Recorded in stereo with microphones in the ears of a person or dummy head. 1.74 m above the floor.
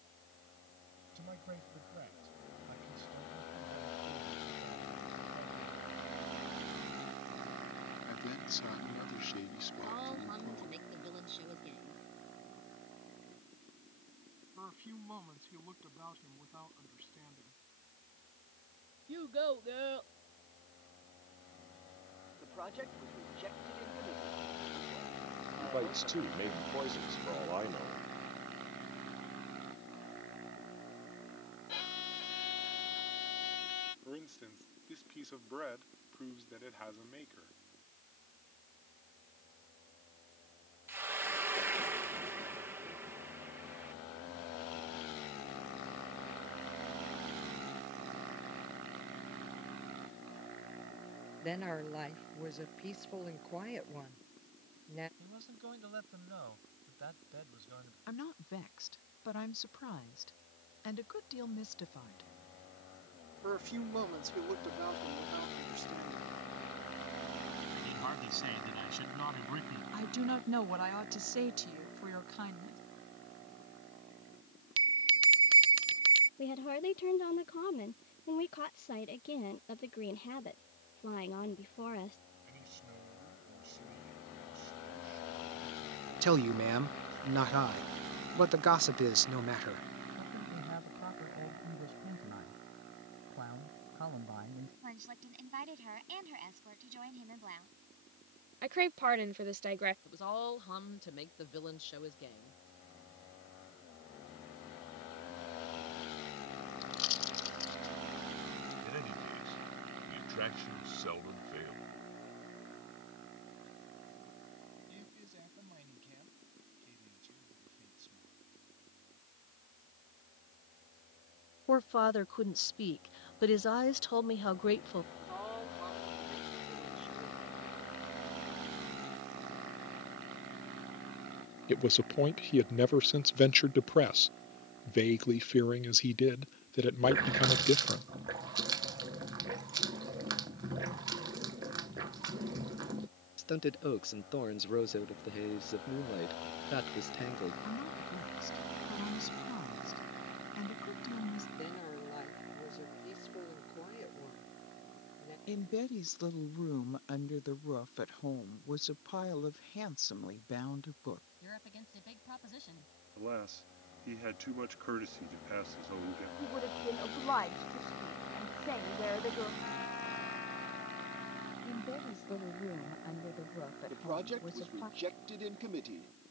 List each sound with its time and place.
1.1 s a man speaking: 50° right (ahead or behind)
8.1 s a man speaking: 70° left (ahead or behind)
9.7 s a woman speaking: 35° right (ahead or behind)
14.6 s a woman speaking: 10° right (ahead or behind)
19.1 s a child speaking: 30° right (ahead or behind)
22.4 s a man speaking: 5° right (ahead or behind)
25.6 s a man speaking: 20° right (ahead or behind)
31.7 s a violin: 60° left (ahead or behind)
34.0 s a man speaking: centre (ahead or behind)
40.9 s a hiss: 10° right (ahead or behind)
51.4 s a woman speaking: centre (ahead or behind)
55.2 s a man speaking: 75° right (ahead or behind)
58.1 s a woman speaking: 65° left (ahead or behind)
63.4 s a woman speaking: 60° right (ahead or behind)
67.7 s a man speaking: 85° right
69.9 s a woman speaking: 80° right
74.8 s a bell: 30° right (ahead or behind)
76.4 s a woman speaking: 50° left (ahead or behind)
82.5 s a man speaking: 55° right (ahead or behind)
86.2 s a man speaking: 75° right (ahead or behind)
90.2 s a man speaking: 70° right (ahead or behind)
94.8 s a woman speaking: 40° right (ahead or behind)
98.6 s a woman speaking: 40° right (ahead or behind)
100.0 s a woman speaking: 70° left (ahead or behind)
106.8 s a pop: 80° left
108.8 s a man speaking: 90° right
114.9 s a man speaking: 35° right (ahead or behind)
121.7 s a woman speaking: 65° left (ahead or behind)
125.1 s a woman speaking: 5° right (ahead or behind)
131.7 s a man speaking: 45° left (ahead or behind)
137.0 s a running tap: 15° right (ahead or behind)
143.4 s a man speaking: 55° left (ahead or behind)
147.6 s a woman speaking: 65° left (ahead or behind)
151.6 s a woman speaking: 35° left (ahead or behind)
155.5 s a woman speaking: 75° left (ahead or behind)
161.4 s a woman speaking: 70° left (ahead or behind)
163.2 s a man speaking: 60° right (ahead or behind)
166.4 s a woman speaking: 15° left (ahead or behind)
169.6 s a trumpet: 50° left (ahead or behind)
171.7 s a woman speaking: 15° left (ahead or behind)
173.9 s a man speaking: 35° right (ahead or behind)